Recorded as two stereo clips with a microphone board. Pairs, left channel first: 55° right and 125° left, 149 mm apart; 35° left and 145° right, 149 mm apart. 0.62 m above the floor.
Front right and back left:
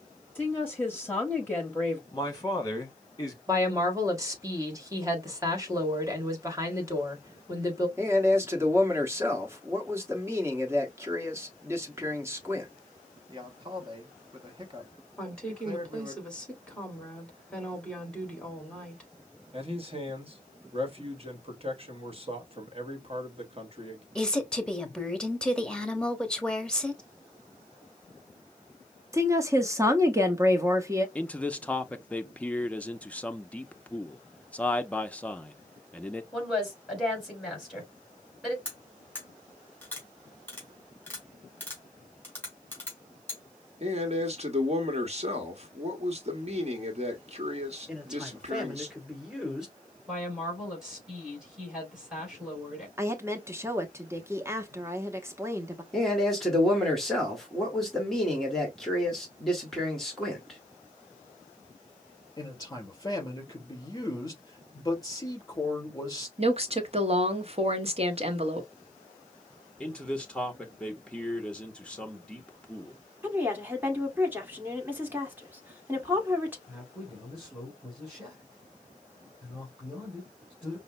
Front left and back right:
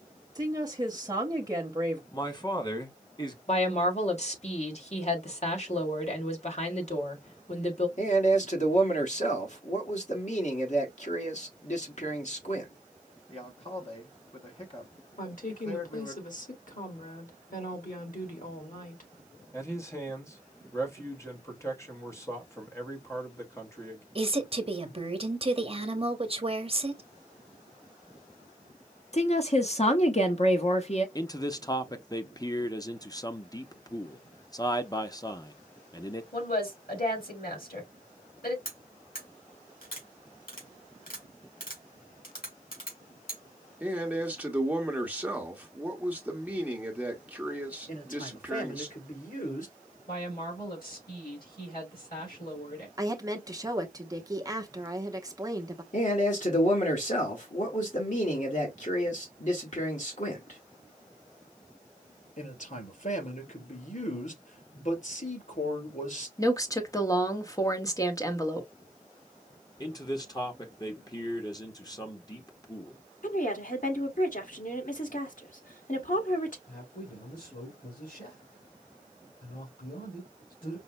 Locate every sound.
0.3 s a woman speaking: 120° right, 1.0 m
2.1 s a man speaking: 5° right, 1.5 m
3.5 s a woman speaking: 60° left, 1.6 m
8.0 s a man speaking: 55° left, 1.3 m
13.3 s a man speaking: 75° left, 1.6 m
15.2 s a woman speaking: 30° left, 2.0 m
19.5 s a man speaking: 100° left, 1.3 m
24.1 s a woman speaking: 135° right, 1.0 m
29.1 s a woman speaking: 60° left, 0.8 m
31.1 s a man speaking: 15° left, 0.5 m
36.3 s a woman speaking: 35° left, 3.5 m
38.6 s cutlery clinking: 20° left, 3 m
43.8 s a man speaking: 140° left, 1.2 m
47.9 s a man speaking: 40° left, 2 m
50.1 s a woman speaking: 40° left, 3 m
53.0 s a woman speaking: straight behind, 0.8 m
55.9 s a man speaking: 30° left, 1.3 m
62.4 s a man speaking: 10° left, 3 m
66.4 s a woman speaking: 95° left, 1.1 m
69.8 s a man speaking: 20° left, 0.9 m
73.2 s a woman speaking: 50° left, 1.5 m
76.7 s a man speaking: 40° left, 3 m